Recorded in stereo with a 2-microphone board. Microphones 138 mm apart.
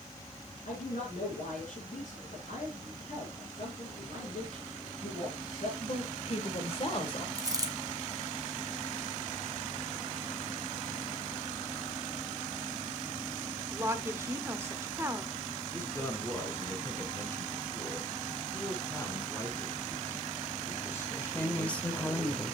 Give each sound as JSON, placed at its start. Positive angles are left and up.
{"t": 0.7, "sound": "a man speaking", "side_deg": 70, "distance_m": 4.5}
{"t": 5.8, "sound": "a woman speaking", "side_deg": 45, "distance_m": 1.9}
{"t": 7.3, "sound": "a dropped coin", "side_deg": -25, "distance_m": 1.5}
{"t": 13.7, "sound": "a woman speaking", "side_deg": -20, "distance_m": 0.9}
{"t": 15.7, "sound": "a man speaking", "side_deg": 20, "distance_m": 4.0}
{"t": 21.3, "sound": "a woman speaking", "side_deg": 10, "distance_m": 1.2}